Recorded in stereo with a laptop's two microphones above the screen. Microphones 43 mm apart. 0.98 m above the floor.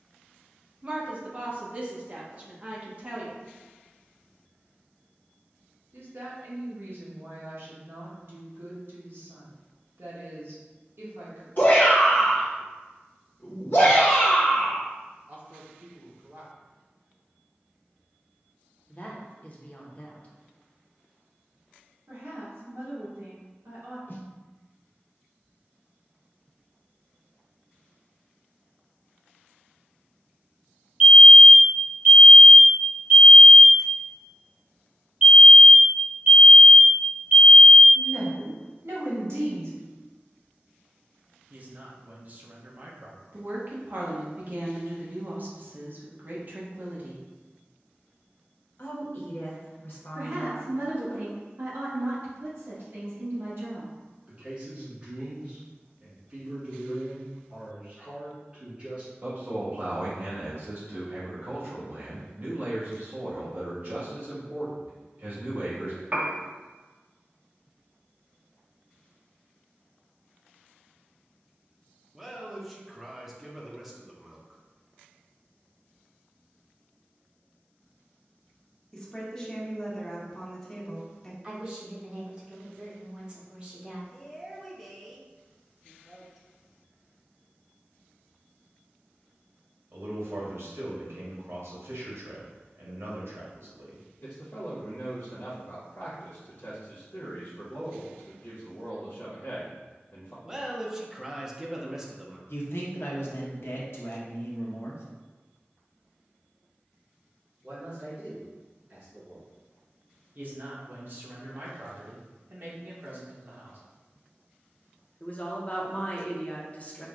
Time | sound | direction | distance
0.8 | a woman speaking | 30° right (ahead or behind) | 0.8 m
5.9 | a woman speaking | 60° right (ahead or behind) | 1.3 m
11.6 | a shout | 45° left (ahead or behind) | 0.9 m
15.3 | a man speaking | 40° right (ahead or behind) | 0.9 m
18.9 | a woman speaking | 35° left (ahead or behind) | 0.7 m
22.1 | a woman speaking | 65° right (ahead or behind) | 1.9 m
24.1 | a snare drum | 55° left (ahead or behind) | 0.6 m
31.0 | a fire alarm | 20° right (ahead or behind) | 1.1 m
38.0 | a woman speaking | 75° right (ahead or behind) | 1.8 m
41.5 | a man speaking | 35° right (ahead or behind) | 0.7 m
43.3 | a woman speaking | 45° right (ahead or behind) | 0.8 m
48.8 | a woman speaking | 55° left (ahead or behind) | 0.9 m
50.1 | a woman speaking | 60° right (ahead or behind) | 1.5 m
54.3 | a man speaking | 25° right (ahead or behind) | 1.8 m
59.2 | a man speaking | 40° right (ahead or behind) | 1.7 m
66.1 | a piano | 30° right (ahead or behind) | 0.7 m
72.1 | a man speaking | centre (ahead or behind) | 0.6 m
78.9 | a woman speaking | 10° left (ahead or behind) | 1.3 m
81.4 | a woman speaking | 20° right (ahead or behind) | 1.1 m
84.1 | a woman speaking | centre (ahead or behind) | 0.7 m
89.9 | a man speaking | 80° right | 1.4 m
94.2 | a man speaking | 55° left (ahead or behind) | 0.9 m
100.5 | a man speaking | 10° right (ahead or behind) | 0.6 m
102.5 | a man speaking | 65° left (ahead or behind) | 0.9 m
107.6 | a man speaking | 30° right (ahead or behind) | 1.4 m
110.3 | a man speaking | 50° right (ahead or behind) | 1.2 m
115.2 | a woman speaking | 35° left (ahead or behind) | 0.6 m